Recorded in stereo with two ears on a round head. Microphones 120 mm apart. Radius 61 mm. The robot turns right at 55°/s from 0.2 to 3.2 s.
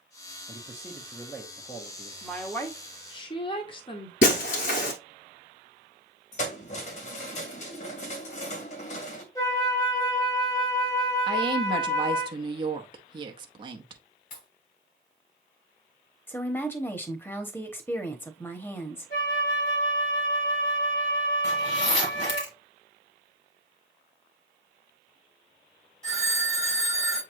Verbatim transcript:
And he proceeded to relate the whole of the affair. My wife, she likes them. I ain't much wise to New York, he explained. So imagination crowns the experience of my hands.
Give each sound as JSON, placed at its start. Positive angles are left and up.
{"t": 0.5, "sound": "a man speaking", "azimuth_deg": -40, "distance_m": 0.8}
{"t": 2.2, "sound": "a woman speaking", "azimuth_deg": 0, "distance_m": 0.8}
{"t": 4.2, "sound": "breaking glass", "side_deg": 60, "distance_m": 1.2}
{"t": 6.3, "sound": "keys jangling", "side_deg": 55, "distance_m": 1.6}
{"t": 9.3, "sound": "a flute", "side_deg": 25, "distance_m": 2.0}
{"t": 11.3, "sound": "a woman speaking", "side_deg": -35, "distance_m": 0.8}
{"t": 14.3, "sound": "a pop", "side_deg": 60, "distance_m": 1.3}
{"t": 16.3, "sound": "a woman speaking", "side_deg": 15, "distance_m": 0.9}
{"t": 19.1, "sound": "a flute", "side_deg": 70, "distance_m": 1.2}
{"t": 21.4, "sound": "a zipper", "side_deg": 40, "distance_m": 2.0}
{"t": 26.0, "sound": "a phone ringing", "side_deg": 5, "distance_m": 4.5}